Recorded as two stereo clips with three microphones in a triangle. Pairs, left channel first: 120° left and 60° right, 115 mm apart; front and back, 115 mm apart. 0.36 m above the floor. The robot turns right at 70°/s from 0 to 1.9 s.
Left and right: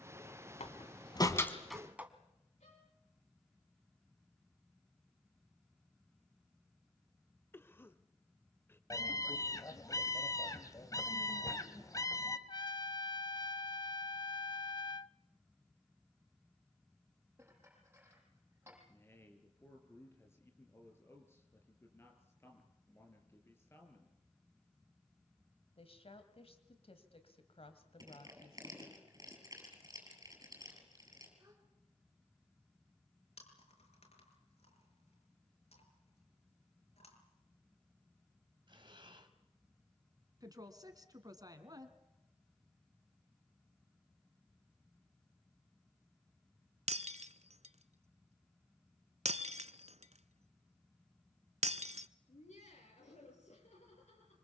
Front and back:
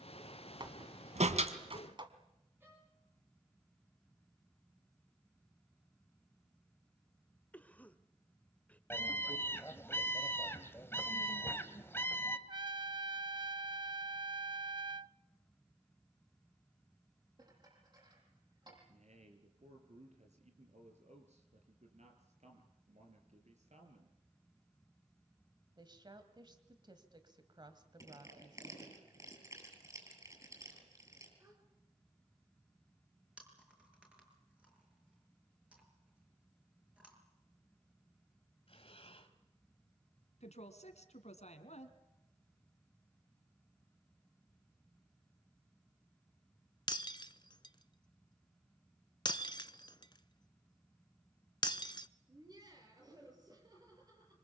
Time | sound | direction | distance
0.6 | a door slam | 135° left | 1.9 m
2.6 | a violin | 105° left | 6.5 m
7.5 | a cough | 65° left | 1.1 m
8.9 | a scream | 65° left | 2.0 m
12.5 | a trumpet | 150° left | 0.5 m
17.4 | dishes clattering | 130° right | 10 m
18.9 | a man speaking | 170° right | 5.5 m
25.8 | a woman speaking | 135° left | 2 m
28.0 | crushing | 120° right | 9 m
31.4 | a gasp | 120° right | 5 m
33.4 | chewing | 100° left | 7 m
38.7 | breathing | 20° right | 2 m
40.4 | a woman speaking | 5° right | 3 m
46.9 | breaking glass | 50° right | 0.7 m
52.3 | laughter | 125° left | 8 m